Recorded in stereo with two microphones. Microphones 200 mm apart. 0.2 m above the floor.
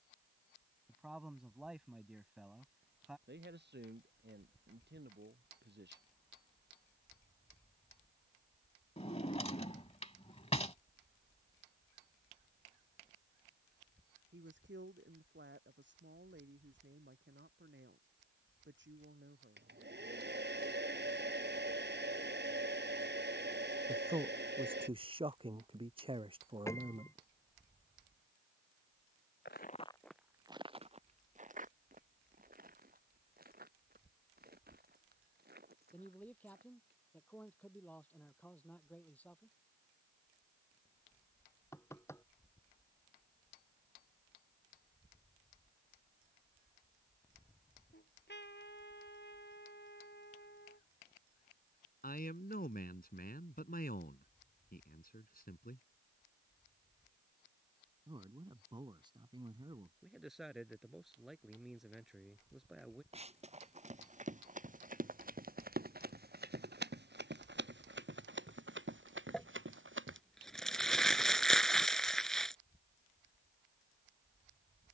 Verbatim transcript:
The problems of life, my dear fellow. They had assumed an untenable position. He was killed in the flat of a small lady whose name I cannot pronounce, but you will know her. The thought was too shocking to be cherished for a moment. Can you believe, Captain, that Corinth could be lost and our cause not greatly suffer? I am no man's man but my own, he answered simply. Lord, what a bore stopping with her. We had decided that the most likely means of entry was by a window.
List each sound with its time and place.
0.9 s a man speaking: 5° right (ahead or behind)
3.3 s a man speaking: 60° right (ahead or behind)
9.0 s a drawer: 35° left (ahead or behind)
14.3 s a woman speaking: 70° right (ahead or behind)
19.6 s a hair dryer: 60° right (ahead or behind)
23.9 s a man speaking: 30° right (ahead or behind)
26.7 s a piano: 15° left (ahead or behind)
29.4 s footsteps: 60° left (ahead or behind); by 36.9 s 55° right (ahead or behind)
35.9 s a man speaking: 10° left (ahead or behind)
41.7 s knocking: 15° left (ahead or behind)
47.9 s a trumpet: 65° left (ahead or behind)
52.0 s a man speaking: 50° left (ahead or behind)
58.1 s a man speaking: 25° right (ahead or behind)
60.0 s a man speaking: centre (ahead or behind)
63.1 s running footsteps: 30° right (ahead or behind); by 70.2 s 85° right
69.3 s crumpling: centre (ahead or behind)